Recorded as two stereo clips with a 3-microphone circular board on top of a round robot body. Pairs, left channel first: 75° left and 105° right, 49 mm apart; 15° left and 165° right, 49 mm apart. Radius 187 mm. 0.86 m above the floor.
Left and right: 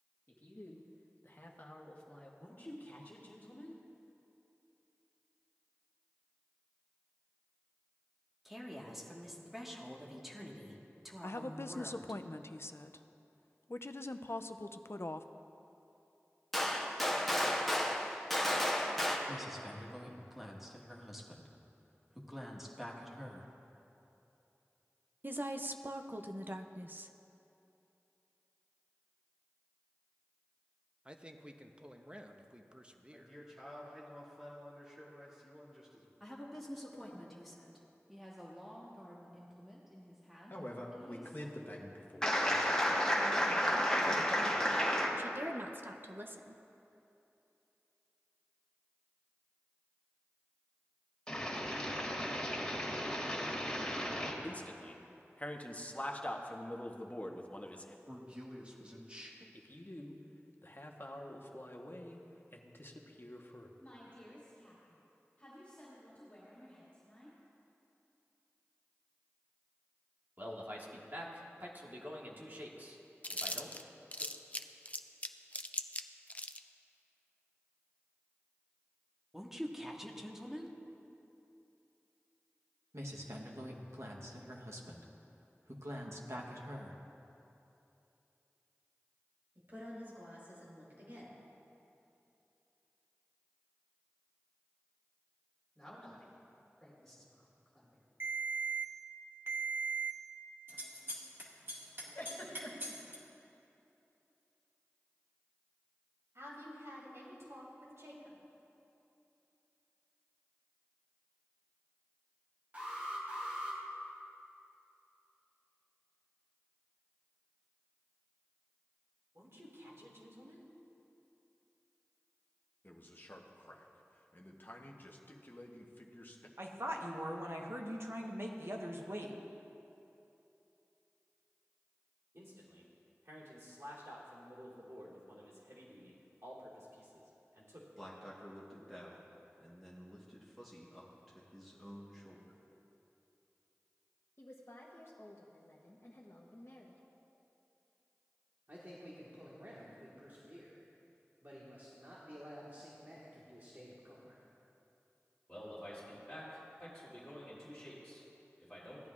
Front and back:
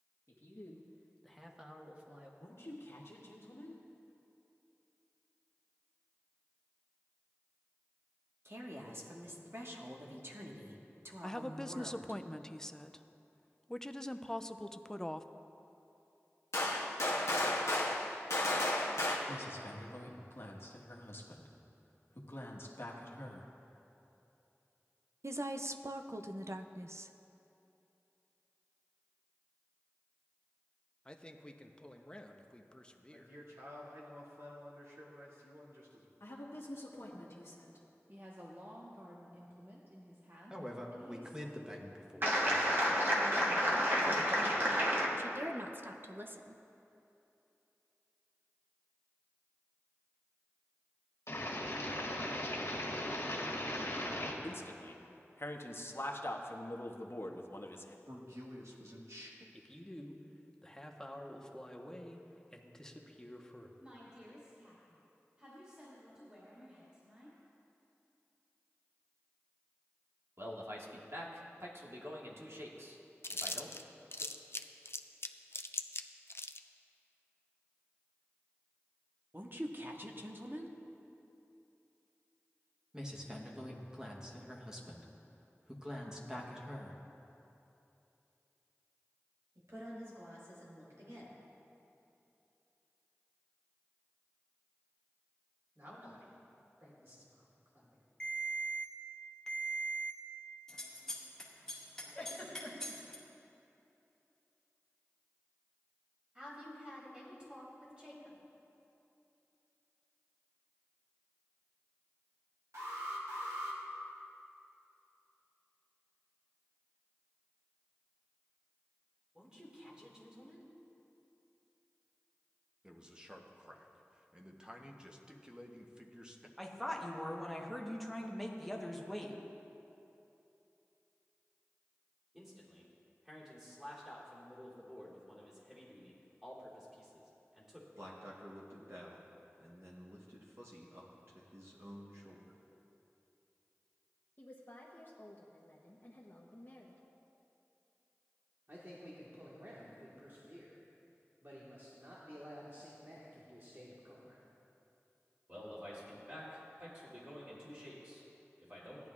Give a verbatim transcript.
If you do, the half hour will fly. Won't you catch it, gentlemen? Carry us from this threshold of eternity to our I have a business world. appointment, he said, which it is impossible to put off. Missus Vanderloy glanced at her husband, who glanced back at her. His eyes sparkled in the darkness. I think we can pull him round if we persevere. My dear child, hiding off flannel undershirt when I see one just as... I have a business appointment, he said. He has a long garden implement in his hand. However, we cleared the bank before. She dared not stop to listen. Instantly, Harrington slashed out from the middle of the board with one of his hands. Virgilius was in sh- If you do, the half hour will fly away and disappear forever. My dearest Captain, have you settled what to wear on your head tonight? Well, if I speak back, Pikes will be going in two shapes. If I don't... Won't you catch it, gentlemen? Missus Vanderloy glanced at her husband, who glanced back at her. He put on his glasses and looked again. Now, nothing. Thank Missus Bob for clapping. Have you had any talk with Jacob? Won't you catch it, gentlemen? There was a sharp crack, and the tiny gesticulating figure stepped. I thought you were when I heard you trying to make the others wait. Instantly, Harrington slashed out from the middle of the board with one of his heavy-duty, all-purpose pieces, and took... Blackbacker looked it down, and then lifted Fuzzy up to his own shoulder. He was five years older than Levin and had long been married. I think we can pull him round if we persevere, but he must not be allowed to sink back into a state of coma. Well, if I speak back, Pikes will be going in two shapes. If I don't...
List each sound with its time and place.
0.3 s a man speaking: 45° left, 1.4 m; by 2.3 s 145° left, 1.8 m
2.4 s a woman speaking: 25° left, 1.8 m
8.4 s a woman speaking: 170° left, 1.6 m
11.2 s a woman speaking: 95° left, 0.5 m
16.5 s a gunshot: 10° right, 0.8 m
19.3 s a woman speaking: 20° right, 1.4 m
25.2 s a woman speaking: 150° right, 0.6 m
31.1 s a man speaking: 45° right, 0.9 m
33.1 s a man speaking: 175° left, 2.5 m
36.2 s a woman speaking: 10° right, 1.3 m
38.1 s a woman speaking: 175° left, 1.2 m
40.5 s a man speaking: 120° left, 1.3 m
42.2 s a clap: 150° left, 1.3 m
45.2 s a woman speaking: 135° right, 0.7 m
51.3 s boiling: 5° left, 1.8 m
54.4 s a man speaking: 25° left, 1.1 m
58.1 s a man speaking: 170° right, 1.5 m
59.5 s a man speaking: 90° left, 1.2 m
63.8 s a woman speaking: 135° left, 2.5 m
70.4 s a man speaking: 150° right, 1.7 m
73.2 s chewing: 20° left, 0.6 m
79.3 s a woman speaking: 175° left, 1.2 m
82.9 s a woman speaking: 90° right, 1.2 m
89.5 s a woman speaking: 150° right, 4 m
95.8 s a man speaking: 160° left, 4 m
98.2 s a ringtone: 65° right, 0.5 m
100.7 s scissors: 65° right, 2.0 m
102.2 s a giggle: 90° left, 1.3 m
106.3 s a woman speaking: 100° right, 3.5 m
112.7 s an alarm: 160° right, 2 m
119.3 s a woman speaking: 95° right, 2.5 m
122.8 s a man speaking: 125° left, 1.0 m
126.6 s a woman speaking: 75° right, 1.2 m
132.3 s a man speaking: 85° right, 3 m
138.0 s a man speaking: 165° left, 1.3 m
144.4 s a woman speaking: 55° left, 1.1 m
148.7 s a man speaking: 140° right, 1.5 m
155.5 s a man speaking: 155° left, 3.5 m